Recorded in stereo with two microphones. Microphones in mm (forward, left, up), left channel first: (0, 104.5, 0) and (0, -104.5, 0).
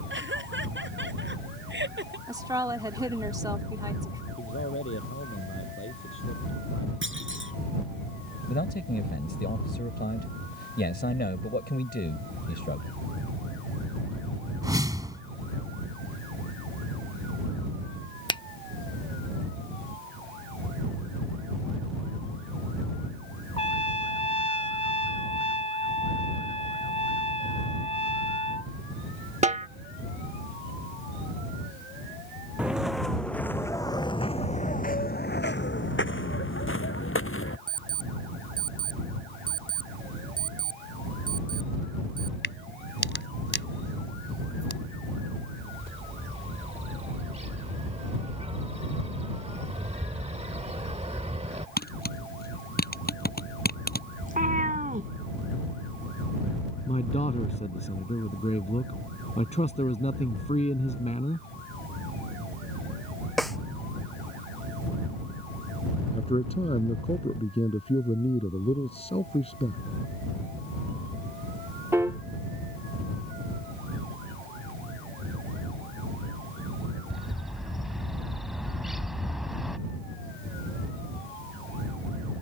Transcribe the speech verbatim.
Estrella had hidden herself behind some. He was already at home in my place. It slipped. Without taking offense, the officer replied, "Yes, I know, but what can we do?" He shrugged. "My daughter," said the senator with a grave look, "I trust there was nothing free in his manner?" After a time, the culprit began to feel the need of a little self-respect.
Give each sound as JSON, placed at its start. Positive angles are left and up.
{"t": 0.1, "sound": "laughter", "side_deg": -65}
{"t": 2.3, "sound": "a woman speaking", "side_deg": -15}
{"t": 4.4, "sound": "a man speaking", "side_deg": 85}
{"t": 7.0, "sound": "a clunk", "side_deg": -70}
{"t": 8.5, "sound": "a man speaking", "side_deg": 55}
{"t": 14.6, "sound": "a whoosh", "side_deg": -20}
{"t": 18.3, "sound": "a finger snap", "side_deg": 20}
{"t": 23.6, "sound": "a trumpet", "side_deg": 30}
{"t": 29.4, "sound": "a snare drum", "side_deg": -35}
{"t": 32.6, "sound": "footsteps", "side_deg": -5}
{"t": 37.7, "sound": "an alarm clock", "side_deg": 25}
{"t": 42.4, "sound": "a crack", "side_deg": 60}
{"t": 45.6, "sound": "a bird", "side_deg": -30}
{"t": 51.8, "sound": "tapping", "side_deg": 50}
{"t": 54.2, "sound": "a cat meowing", "side_deg": -40}
{"t": 56.9, "sound": "a man speaking", "side_deg": 30}
{"t": 63.4, "sound": "a snare drum", "side_deg": 0}
{"t": 66.1, "sound": "a man speaking", "side_deg": 30}
{"t": 71.9, "sound": "a piano", "side_deg": -10}
{"t": 77.1, "sound": "a bird", "side_deg": 0}